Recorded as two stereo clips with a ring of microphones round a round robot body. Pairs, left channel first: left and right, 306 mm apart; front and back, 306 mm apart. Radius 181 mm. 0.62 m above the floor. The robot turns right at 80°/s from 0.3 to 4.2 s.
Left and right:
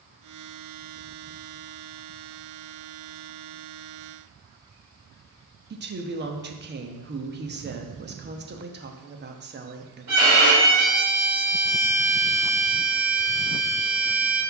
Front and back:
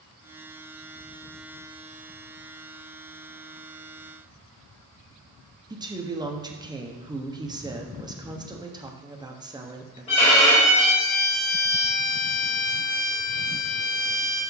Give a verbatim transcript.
He too belonged to Cain, who, he said, was constantly talking about selling and selling.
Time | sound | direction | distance
5.7 | a woman speaking | 110° right | 1.1 m
10.1 | a violin | 70° right | 4 m